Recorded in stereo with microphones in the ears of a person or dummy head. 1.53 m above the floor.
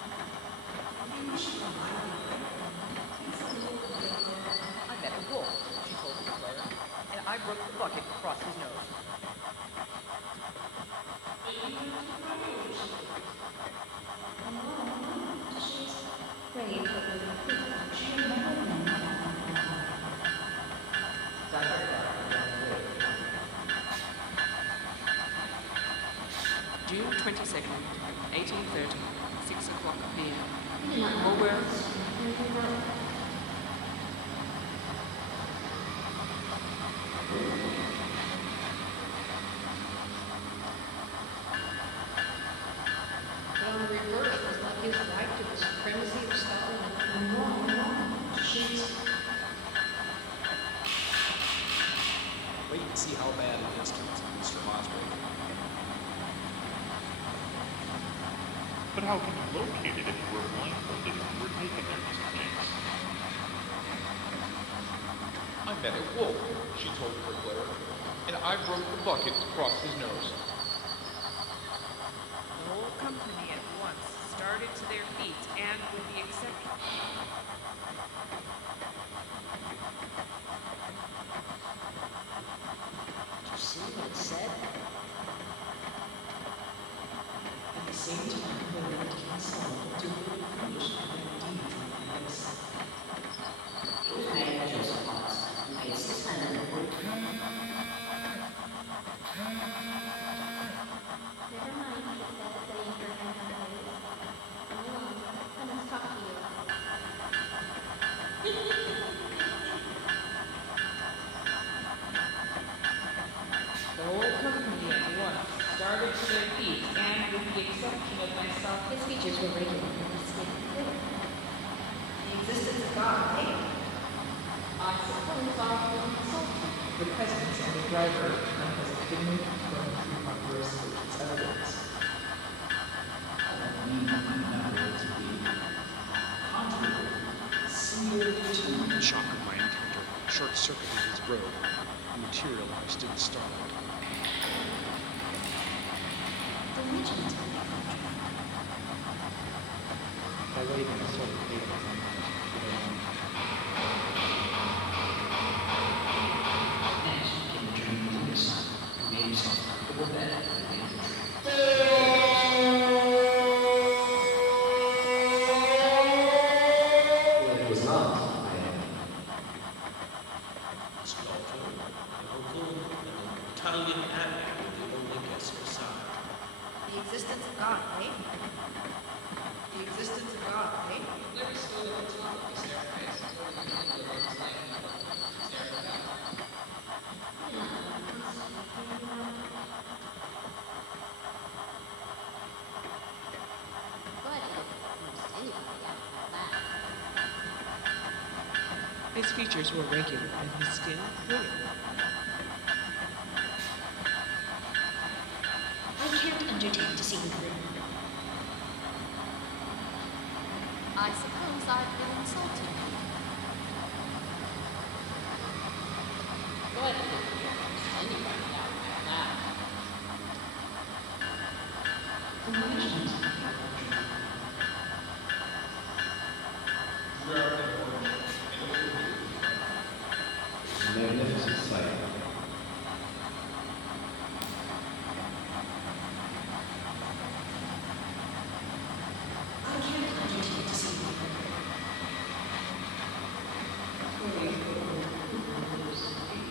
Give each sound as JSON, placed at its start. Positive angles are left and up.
{"t": 1.0, "sound": "a woman speaking", "side_deg": -90, "distance_m": 6.5}
{"t": 4.9, "sound": "a man speaking", "side_deg": 15, "distance_m": 0.8}
{"t": 11.4, "sound": "a woman speaking", "side_deg": -65, "distance_m": 6.0}
{"t": 14.3, "sound": "a woman speaking", "side_deg": -25, "distance_m": 3.5}
{"t": 16.5, "sound": "a woman speaking", "side_deg": -5, "distance_m": 3.0}
{"t": 17.9, "sound": "a woman speaking", "side_deg": -30, "distance_m": 3.5}
{"t": 21.5, "sound": "a man speaking", "side_deg": -80, "distance_m": 1.7}
{"t": 26.9, "sound": "a woman speaking", "side_deg": 60, "distance_m": 0.7}
{"t": 30.8, "sound": "a woman speaking", "side_deg": -65, "distance_m": 1.6}
{"t": 37.3, "sound": "a toilet flushing", "side_deg": -85, "distance_m": 6.0}
{"t": 43.6, "sound": "a woman speaking", "side_deg": -45, "distance_m": 1.8}
{"t": 47.0, "sound": "a woman speaking", "side_deg": -40, "distance_m": 3.0}
{"t": 50.8, "sound": "a camera shutter", "side_deg": -65, "distance_m": 5.0}
{"t": 52.7, "sound": "a man speaking", "side_deg": 60, "distance_m": 0.9}
{"t": 59.0, "sound": "a man speaking", "side_deg": -15, "distance_m": 1.0}
{"t": 65.7, "sound": "a man speaking", "side_deg": 10, "distance_m": 1.1}
{"t": 72.6, "sound": "a woman speaking", "side_deg": 50, "distance_m": 0.6}
{"t": 76.8, "sound": "whispering", "side_deg": -65, "distance_m": 6.5}
{"t": 83.4, "sound": "a man speaking", "side_deg": 40, "distance_m": 1.4}
{"t": 87.7, "sound": "a woman speaking", "side_deg": 30, "distance_m": 3.5}
{"t": 94.0, "sound": "a man speaking", "side_deg": 15, "distance_m": 6.5}
{"t": 96.9, "sound": "a phone buzzing", "side_deg": -10, "distance_m": 1.0}
{"t": 101.5, "sound": "a woman speaking", "side_deg": 10, "distance_m": 1.4}
{"t": 108.4, "sound": "laughter", "side_deg": -50, "distance_m": 1.9}
{"t": 114.0, "sound": "a woman speaking", "side_deg": 25, "distance_m": 1.1}
{"t": 118.9, "sound": "a woman speaking", "side_deg": 0, "distance_m": 1.5}
{"t": 122.2, "sound": "a woman speaking", "side_deg": 15, "distance_m": 4.5}
{"t": 124.8, "sound": "a woman speaking", "side_deg": -5, "distance_m": 1.4}
{"t": 127.0, "sound": "a woman speaking", "side_deg": -15, "distance_m": 1.4}
{"t": 133.5, "sound": "a man speaking", "side_deg": -80, "distance_m": 4.0}
{"t": 139.0, "sound": "a man speaking", "side_deg": -60, "distance_m": 0.5}
{"t": 144.0, "sound": "typing on a keyboard", "side_deg": -65, "distance_m": 3.0}
{"t": 146.8, "sound": "a woman speaking", "side_deg": 70, "distance_m": 1.6}
{"t": 150.6, "sound": "a man speaking", "side_deg": -45, "distance_m": 1.2}
{"t": 153.3, "sound": "hammering", "side_deg": 5, "distance_m": 4.5}
{"t": 157.0, "sound": "a man speaking", "side_deg": 15, "distance_m": 5.0}
{"t": 161.4, "sound": "a shout", "side_deg": -5, "distance_m": 5.5}
{"t": 167.4, "sound": "a man speaking", "side_deg": 15, "distance_m": 3.0}
{"t": 171.0, "sound": "a man speaking", "side_deg": 75, "distance_m": 1.6}
{"t": 176.9, "sound": "a woman speaking", "side_deg": -70, "distance_m": 1.2}
{"t": 179.7, "sound": "a woman speaking", "side_deg": -65, "distance_m": 1.6}
{"t": 181.3, "sound": "a man speaking", "side_deg": -60, "distance_m": 3.0}
{"t": 187.4, "sound": "a woman speaking", "side_deg": -65, "distance_m": 2.0}
{"t": 194.2, "sound": "a woman speaking", "side_deg": -80, "distance_m": 0.7}
{"t": 199.2, "sound": "a woman speaking", "side_deg": -50, "distance_m": 0.5}
{"t": 206.0, "sound": "a woman speaking", "side_deg": 40, "distance_m": 1.6}
{"t": 211.0, "sound": "a woman speaking", "side_deg": 60, "distance_m": 0.8}
{"t": 216.7, "sound": "a woman speaking", "side_deg": 25, "distance_m": 1.4}
{"t": 222.4, "sound": "a woman speaking", "side_deg": -45, "distance_m": 6.0}
{"t": 227.1, "sound": "a man speaking", "side_deg": 10, "distance_m": 5.5}
{"t": 230.6, "sound": "a man speaking", "side_deg": 60, "distance_m": 1.6}
{"t": 234.4, "sound": "a ringtone", "side_deg": -20, "distance_m": 0.7}
{"t": 239.6, "sound": "a woman speaking", "side_deg": -75, "distance_m": 4.5}
{"t": 244.2, "sound": "a woman speaking", "side_deg": -50, "distance_m": 4.5}